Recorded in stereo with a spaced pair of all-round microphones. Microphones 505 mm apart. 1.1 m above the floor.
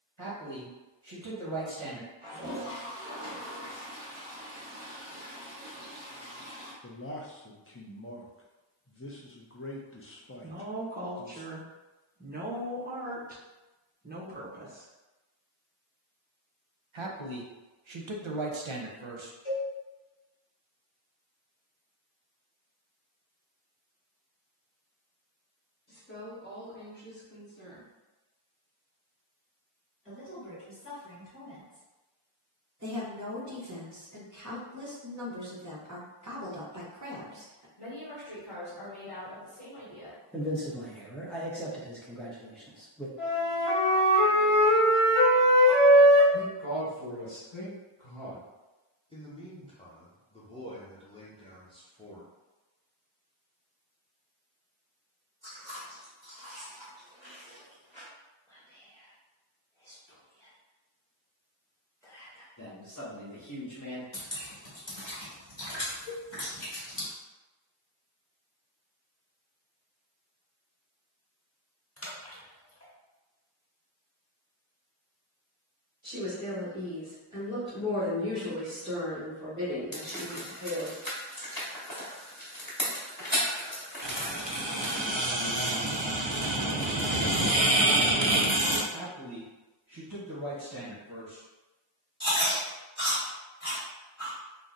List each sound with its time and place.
0.2 s a man speaking: 55° right (ahead or behind), 1.3 m
2.2 s a toilet flushing: 15° right (ahead or behind), 1.6 m
6.8 s a man speaking: 25° left (ahead or behind), 0.5 m
10.4 s a woman speaking: 20° right (ahead or behind), 0.7 m
16.9 s a man speaking: 60° right (ahead or behind), 0.6 m
19.4 s a cowbell: 10° right (ahead or behind), 1.8 m
25.9 s a woman speaking: 20° left (ahead or behind), 1.0 m
30.1 s a woman speaking: 15° right (ahead or behind), 1.7 m
32.8 s a woman speaking: 35° right (ahead or behind), 0.7 m
37.8 s a woman speaking: 60° left (ahead or behind), 1.1 m
40.3 s a man speaking: centre (ahead or behind), 0.8 m
43.2 s a flute: 20° left (ahead or behind), 0.9 m
46.3 s a man speaking: 50° left (ahead or behind), 1.3 m
49.1 s a man speaking: 10° left (ahead or behind), 0.7 m
55.4 s chewing: 15° right (ahead or behind), 1.5 m
58.5 s whispering: 5° left (ahead or behind), 1.1 m
62.6 s a man speaking: 35° left (ahead or behind), 1.0 m
64.1 s dripping: 55° left (ahead or behind), 1.3 m
66.1 s a cowbell: 55° left (ahead or behind), 1.5 m
72.0 s a splash: 25° left (ahead or behind), 0.9 m
76.0 s a woman speaking: 10° right (ahead or behind), 1.3 m
79.9 s frying: 40° left (ahead or behind), 0.9 m
84.0 s a squeak: 55° right (ahead or behind), 0.6 m
88.9 s a man speaking: 45° right (ahead or behind), 0.9 m
92.2 s chewing: 10° right (ahead or behind), 1.5 m